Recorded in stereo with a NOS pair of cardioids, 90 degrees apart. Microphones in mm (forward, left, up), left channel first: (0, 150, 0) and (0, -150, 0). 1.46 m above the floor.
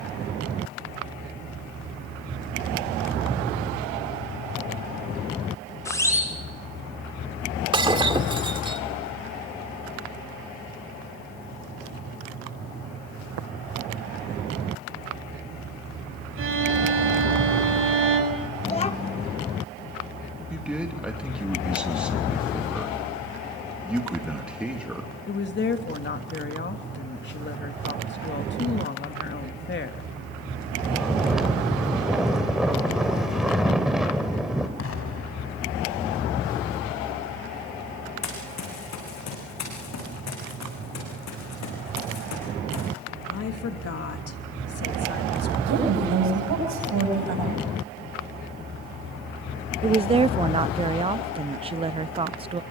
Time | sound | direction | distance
5.8 | a siren | 10° left | 5.5 m
7.7 | breaking glass | 15° right | 2.5 m
13.4 | tapping | 55° right | 0.7 m
16.4 | a violin | 45° right | 7.5 m
18.6 | a child speaking | 20° left | 0.6 m
20.5 | a man speaking | 5° right | 3 m
25.3 | a woman speaking | 35° left | 2.5 m
30.8 | snoring | straight ahead | 3 m
34.8 | an explosion | 50° left | 4 m
38.2 | running footsteps | 65° left | 7.5 m
43.3 | a woman speaking | 50° left | 3 m
45.7 | a woman speaking | 65° right | 10 m
49.8 | a woman speaking | 20° right | 0.5 m